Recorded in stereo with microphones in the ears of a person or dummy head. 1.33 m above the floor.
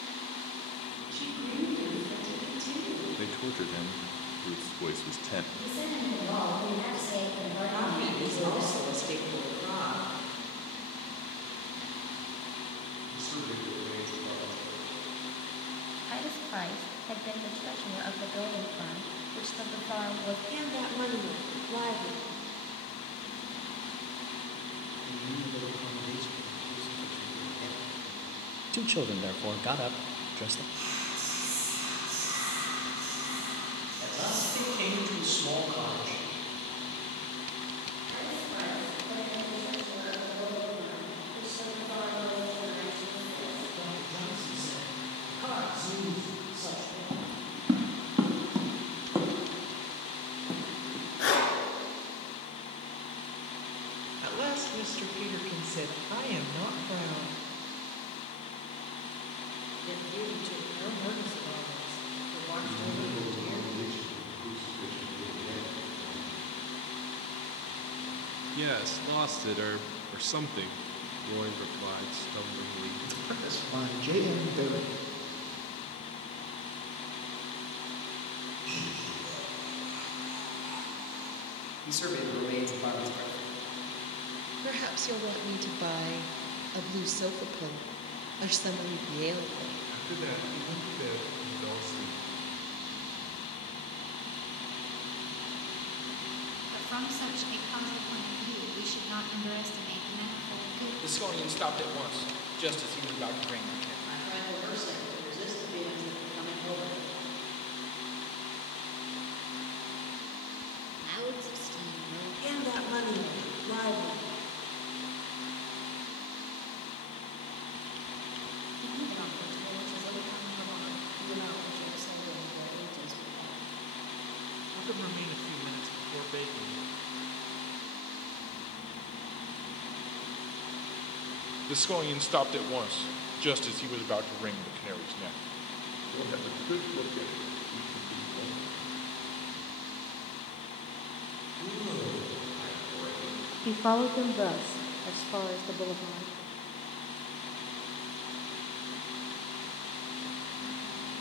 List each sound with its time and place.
1.1 s a woman speaking: 60° right (ahead or behind), 7 m
3.2 s a man speaking: 35° left (ahead or behind), 0.6 m
5.5 s a woman speaking: 25° left (ahead or behind), 5.5 m
7.7 s a woman speaking: 45° right (ahead or behind), 3 m
13.1 s a man speaking: 80° right, 6.5 m
16.1 s a woman speaking: 5° left (ahead or behind), 0.9 m
20.5 s a woman speaking: 35° right (ahead or behind), 2.5 m
25.1 s a man speaking: 55° left (ahead or behind), 3 m
28.7 s a man speaking: 15° right (ahead or behind), 0.7 m
30.7 s whispering: 65° right (ahead or behind), 4 m
34.0 s a man speaking: 60° right (ahead or behind), 5.5 m
38.1 s a woman speaking: 80° right, 5.5 m
43.8 s a man speaking: 30° right (ahead or behind), 4 m
47.1 s footsteps: 25° right (ahead or behind), 1.7 m; by 51.0 s 10° right (ahead or behind), 4.5 m
51.2 s breathing: 80° left, 4 m
54.2 s a woman speaking: 40° right (ahead or behind), 1.2 m
59.8 s a woman speaking: 35° left (ahead or behind), 2.5 m
62.6 s a man speaking: 35° right (ahead or behind), 3 m
68.5 s a man speaking: 50° right (ahead or behind), 0.5 m
73.0 s a man speaking: 80° right, 1.9 m
78.7 s laughter: 40° right (ahead or behind), 6 m
81.8 s a man speaking: 80° left, 3.5 m
84.6 s a woman speaking: 45° right (ahead or behind), 0.8 m
89.9 s a man speaking: 60° right (ahead or behind), 1.6 m
96.7 s a woman speaking: 80° right, 1.6 m
101.0 s a man speaking: centre (ahead or behind), 1.8 m
104.0 s a man speaking: 45° right (ahead or behind), 3.5 m
111.0 s a woman speaking: 40° right (ahead or behind), 0.7 m
112.4 s a woman speaking: 85° left, 2.0 m
118.8 s a woman speaking: 80° right, 1.8 m
124.8 s a man speaking: 70° right (ahead or behind), 0.8 m
131.7 s a man speaking: 5° right (ahead or behind), 0.6 m
136.1 s a man speaking: 80° left, 1.1 m
141.6 s a man speaking: 10° left (ahead or behind), 4.5 m
143.7 s a woman speaking: 10° left (ahead or behind), 0.6 m